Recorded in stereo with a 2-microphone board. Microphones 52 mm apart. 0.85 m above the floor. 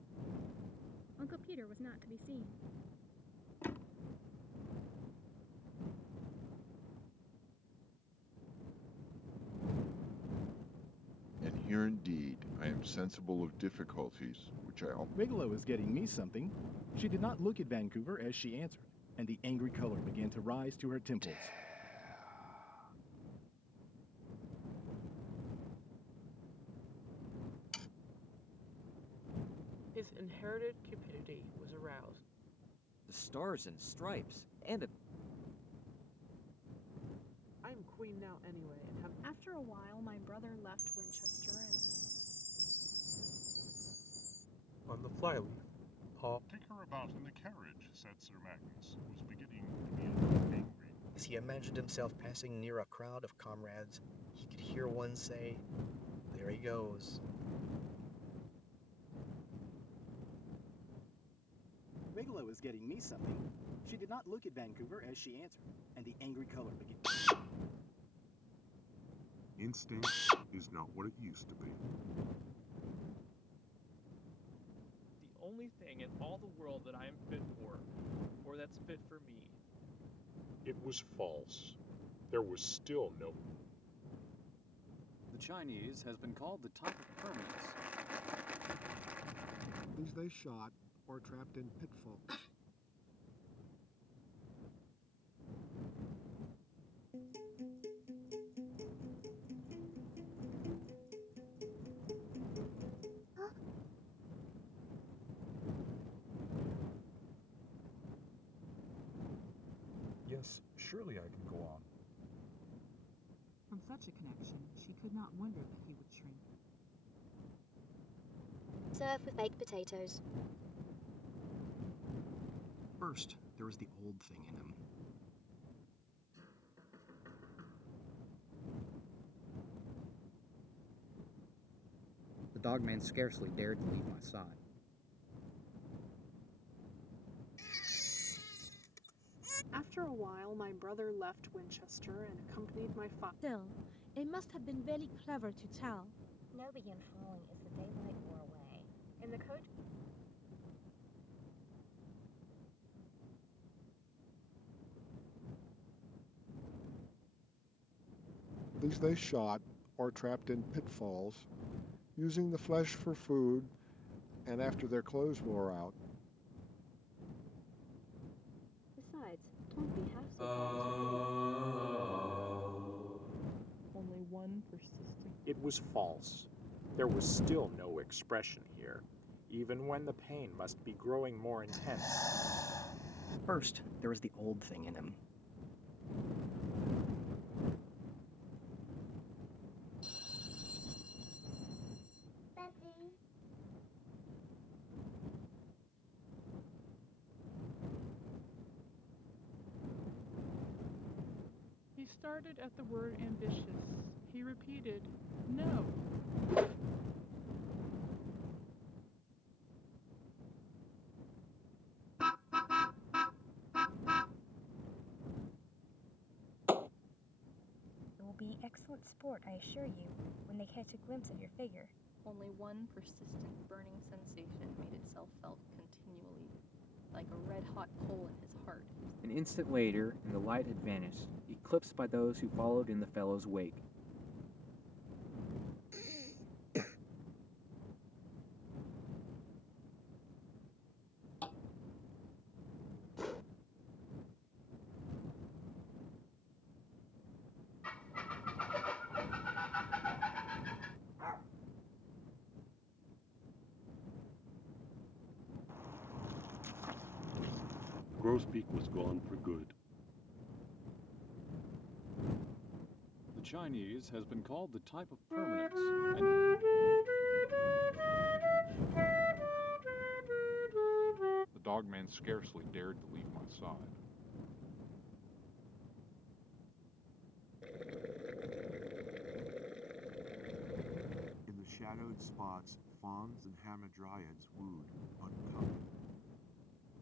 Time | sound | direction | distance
1.2 | a woman speaking | 35° right (ahead or behind) | ?
3.6 | a door slam | 45° left (ahead or behind) | ?
11.4 | a man speaking | 10° right (ahead or behind) | ?
15.2 | a man speaking | 30° left (ahead or behind) | ?
21.2 | whispering | 25° right (ahead or behind) | ?
27.7 | sawing | 10° left (ahead or behind) | ?
29.9 | a woman speaking | 45° right (ahead or behind) | ?
33.1 | a man speaking | 45° left (ahead or behind) | ?
37.6 | a woman speaking | 80° right | ?
39.2 | a woman speaking | 45° left (ahead or behind) | ?
40.8 | a chime | 50° right (ahead or behind) | ?
44.9 | a man speaking | 75° left (ahead or behind) | ?
46.5 | a man speaking | 5° right (ahead or behind) | ?
51.1 | a man speaking | 5° right (ahead or behind) | ?
62.1 | a man speaking | 55° left (ahead or behind) | ?
67.0 | a drill | 5° left (ahead or behind) | ?
69.6 | a man speaking | 70° right (ahead or behind) | ?
75.2 | a man speaking | 5° right (ahead or behind) | ?
80.7 | a man speaking | 15° right (ahead or behind) | ?
85.3 | a man speaking | 70° right (ahead or behind) | ?
86.8 | crumpling | 30° right (ahead or behind) | ?
90.0 | a man speaking | 20° left (ahead or behind) | ?
92.3 | a cough | 5° left (ahead or behind) | ?
97.1 | a guitar | 50° right (ahead or behind) | ?
103.4 | a gasp | 80° right | ?
110.3 | a man speaking | 55° right (ahead or behind) | ?
113.7 | a woman speaking | 70° right (ahead or behind) | ?
118.9 | a woman speaking | 10° right (ahead or behind) | ?
123.0 | a man speaking | 10° right (ahead or behind) | ?
126.3 | knocking | 75° right (ahead or behind) | ?
132.6 | a man speaking | 75° right (ahead or behind) | ?
137.6 | a baby crying | 90° left | ?
139.7 | a woman speaking | 60° right (ahead or behind) | ?
143.4 | a woman speaking | 10° left (ahead or behind) | ?
146.5 | a woman speaking | 40° right (ahead or behind) | ?
158.8 | a man speaking | 10° left (ahead or behind) | ?
169.0 | a woman speaking | 25° left (ahead or behind) | ?
170.4 | singing | 5° right (ahead or behind) | ?
173.9 | a woman speaking | 50° right (ahead or behind) | ?
175.5 | a man speaking | 70° right (ahead or behind) | ?
181.7 | breathing | 80° left | ?
183.5 | a man speaking | 40° left (ahead or behind) | ?
190.0 | a bell | 20° right (ahead or behind) | ?
192.6 | a child speaking | 30° left (ahead or behind) | ?
202.0 | a woman speaking | 30° right (ahead or behind) | ?
206.5 | a whoosh | 25° right (ahead or behind) | ?
212.2 | a car horn | 15° right (ahead or behind) | ?
216.7 | a thud | 40° right (ahead or behind) | ?
218.2 | a woman speaking | 40° left (ahead or behind) | ?
222.2 | a woman speaking | 25° right (ahead or behind) | ?
229.2 | a man speaking | 45° right (ahead or behind) | ?
235.9 | breathing | 55° right (ahead or behind) | ?
241.4 | a thud | 30° left (ahead or behind) | ?
243.2 | a whoosh | centre (ahead or behind) | ?
247.8 | a squeak | 20° left (ahead or behind) | ?
251.2 | a dog barking | 75° right (ahead or behind) | ?
255.7 | footsteps | 50° right (ahead or behind) | ?
258.1 | a man speaking | 20° right (ahead or behind) | ?
263.4 | a man speaking | 5° right (ahead or behind) | ?
265.3 | a flute | 35° right (ahead or behind) | ?
271.6 | a man speaking | 30° right (ahead or behind) | ?
277.6 | boiling | 15° right (ahead or behind) | ?
281.5 | a man speaking | 65° right (ahead or behind) | ?